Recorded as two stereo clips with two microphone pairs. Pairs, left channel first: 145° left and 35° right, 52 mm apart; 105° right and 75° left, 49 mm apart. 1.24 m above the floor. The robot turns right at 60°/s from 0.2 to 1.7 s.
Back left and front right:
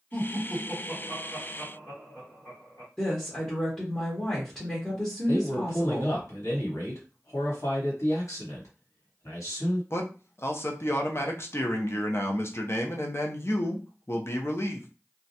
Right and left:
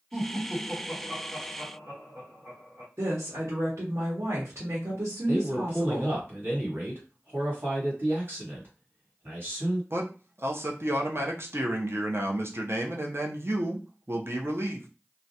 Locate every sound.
0.1 s laughter: 20° left, 1.4 m; by 2.9 s 110° left, 1.4 m
3.0 s a woman speaking: 65° left, 1.0 m
5.3 s a man speaking: 120° left, 1.5 m
9.9 s a man speaking: 105° left, 0.6 m